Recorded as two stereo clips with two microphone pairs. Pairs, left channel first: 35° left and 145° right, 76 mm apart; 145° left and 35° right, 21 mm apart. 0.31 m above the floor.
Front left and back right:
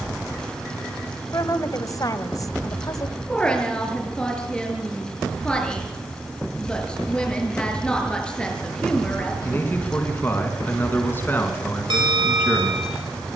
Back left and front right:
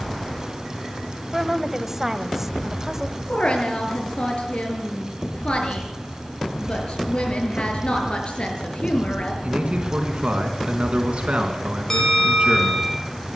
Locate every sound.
1.3 s a woman speaking: 30° left, 1.3 m
3.3 s a woman speaking: 110° left, 5 m
9.4 s a man speaking: 30° right, 4 m
11.9 s a bell: 150° right, 3.5 m